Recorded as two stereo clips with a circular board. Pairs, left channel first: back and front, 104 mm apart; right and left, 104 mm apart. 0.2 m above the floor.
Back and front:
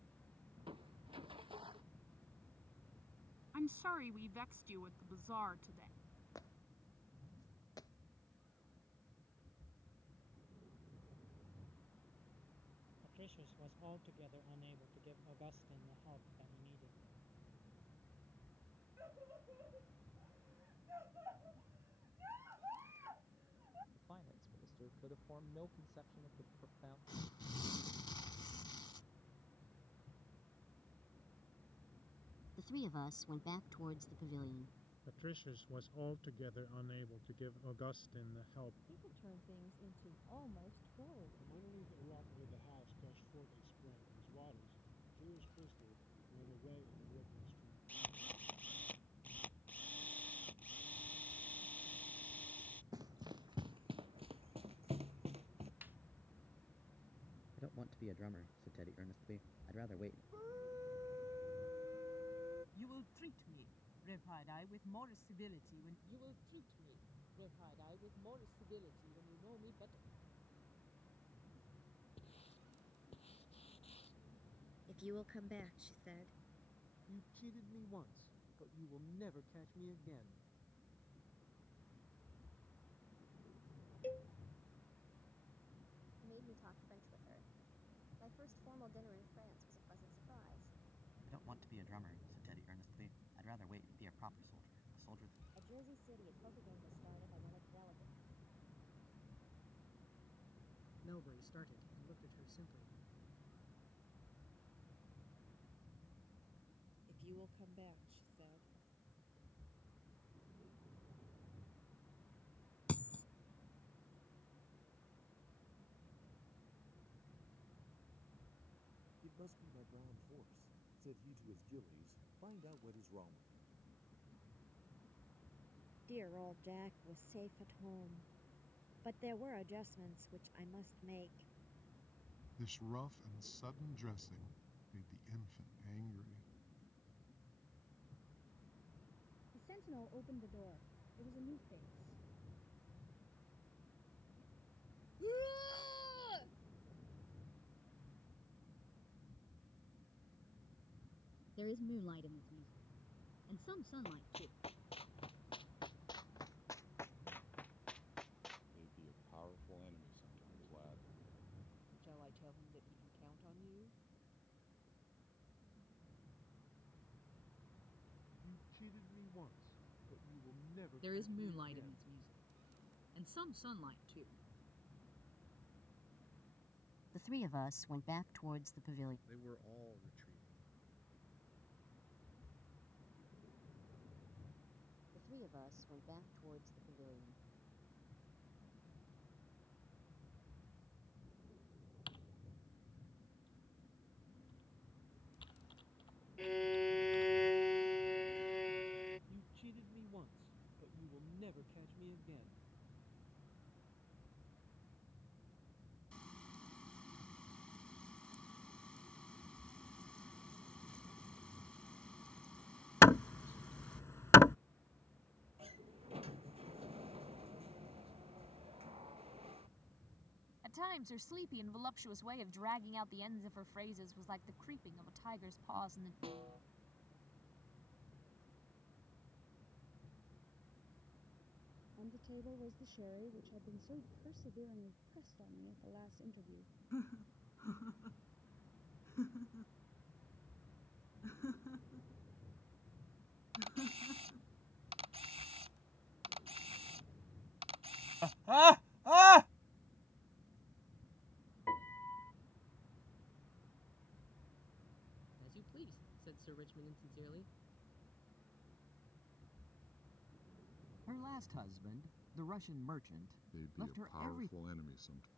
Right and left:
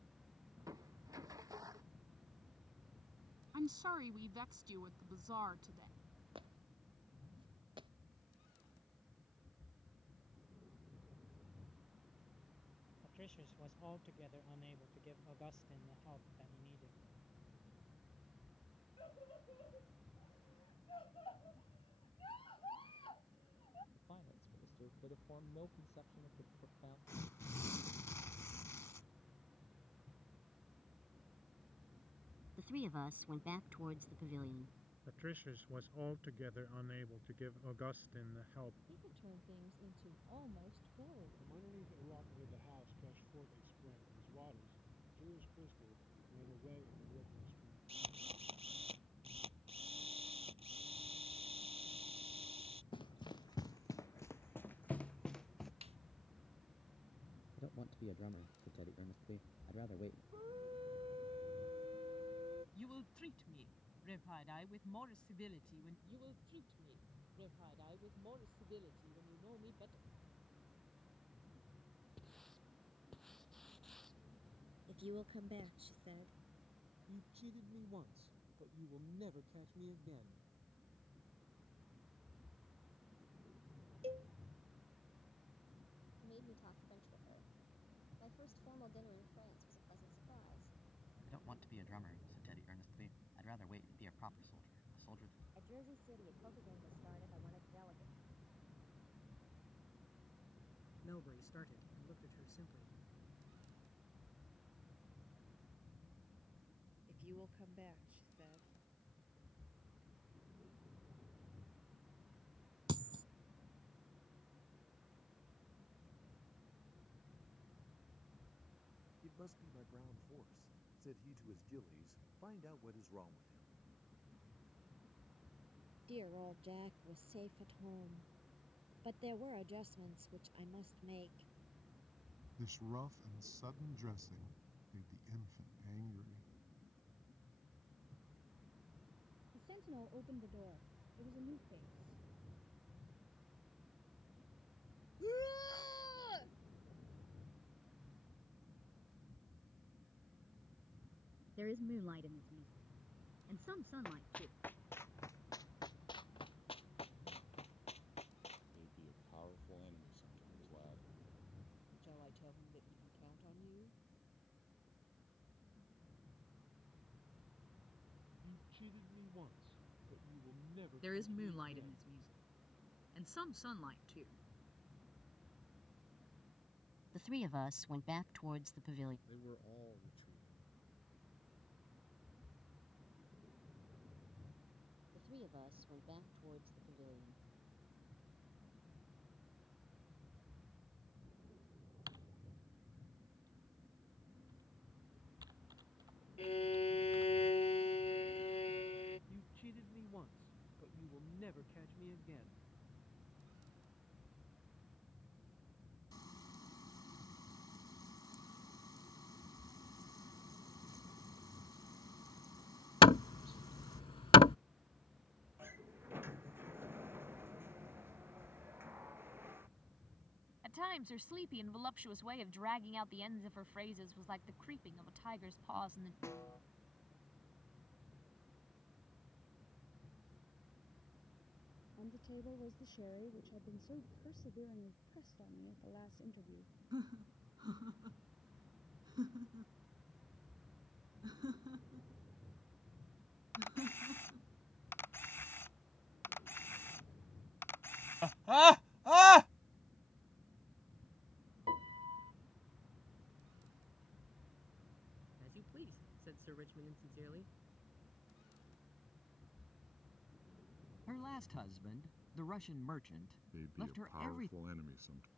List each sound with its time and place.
0.6 s crushing: 35° left
3.5 s a woman speaking: 60° left
6.3 s footsteps: 125° left; by 7.9 s 130° left
13.0 s a man speaking: 5° right
19.0 s a scream: 65° right
23.9 s a man speaking: 85° right
27.1 s tearing paper: 150° right
32.6 s a woman speaking: 160° left
35.1 s a man speaking: 160° left
38.9 s a woman speaking: 110° left
41.4 s a man speaking: 165° left
47.9 s a drill: 105° left
52.9 s running footsteps: 50° right; by 55.7 s straight ahead
55.8 s a snare drum: 75° left
57.6 s a man speaking: 95° right
60.3 s a scream: 60° left
62.8 s a woman speaking: 160° right
66.1 s a woman speaking: 50° left
72.2 s writing: 175° right
74.9 s a woman speaking: 80° left
77.1 s a man speaking: 105° left
84.0 s a cowbell: 110° left
86.2 s a woman speaking: 65° right
91.3 s a man speaking: 35° right
95.5 s a woman speaking: 20° left
101.0 s a man speaking: 145° right
107.1 s a woman speaking: 15° left
112.9 s a dropped coin: 110° left
119.2 s a man speaking: 5° left
126.1 s a woman speaking: 70° left
132.6 s a man speaking: 95° left
139.5 s a woman speaking: 125° left
145.2 s a shout: 140° right
151.6 s a woman speaking: 160° left
154.1 s running footsteps: 170° right; by 158.6 s 90° right
158.7 s a man speaking: 105° right
162.0 s a woman speaking: 75° right
168.4 s a man speaking: 125° left
171.0 s a woman speaking: 5° left
177.1 s a woman speaking: 165° left
179.3 s a man speaking: 100° right
185.1 s a woman speaking: 65° left
192.1 s typing on a keyboard: 145° left
196.4 s a violin: 95° right
199.3 s a man speaking: 15° right
206.1 s frying: 105° right
213.0 s hammering: 115° right
215.6 s a sliding door: 20° left
220.6 s a woman speaking: 25° left
226.2 s a snare drum: 25° right
232.0 s a woman speaking: 45° right
236.9 s laughter: 125° left
243.5 s a camera shutter: 20° right
248.2 s a scream: 20° left
251.7 s a piano: 110° left
255.4 s a man speaking: 155° left
261.1 s a man speaking: 5° right
263.5 s a man speaking: 150° left